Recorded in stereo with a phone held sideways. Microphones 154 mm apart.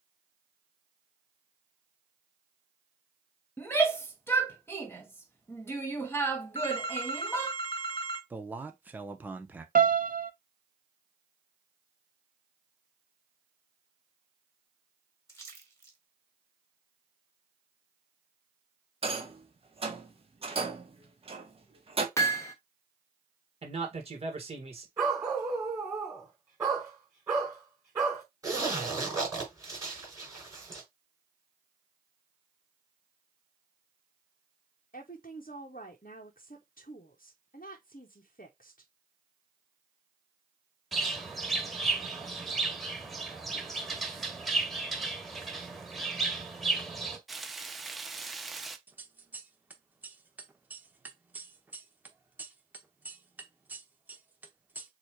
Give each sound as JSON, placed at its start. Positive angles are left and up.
{"t": 3.6, "sound": "a shout", "side_deg": 15, "distance_m": 1.4}
{"t": 6.5, "sound": "a phone ringing", "side_deg": 35, "distance_m": 0.7}
{"t": 8.3, "sound": "a man speaking", "side_deg": -10, "distance_m": 0.9}
{"t": 9.8, "sound": "a piano", "side_deg": -65, "distance_m": 0.5}
{"t": 15.3, "sound": "a splash", "side_deg": 15, "distance_m": 1.5}
{"t": 19.0, "sound": "a rattle", "side_deg": -40, "distance_m": 1.2}
{"t": 22.2, "sound": "hammering", "side_deg": 20, "distance_m": 1.1}
{"t": 23.6, "sound": "a man speaking", "side_deg": -40, "distance_m": 1.8}
{"t": 25.0, "sound": "a dog barking", "side_deg": -25, "distance_m": 4.0}
{"t": 28.4, "sound": "a zipper", "side_deg": -20, "distance_m": 4.0}
{"t": 34.9, "sound": "a woman speaking", "side_deg": 65, "distance_m": 0.8}
{"t": 40.9, "sound": "a bird", "side_deg": 0, "distance_m": 1.2}
{"t": 47.3, "sound": "frying", "side_deg": 0, "distance_m": 0.6}
{"t": 48.9, "sound": "scissors", "side_deg": -10, "distance_m": 0.9}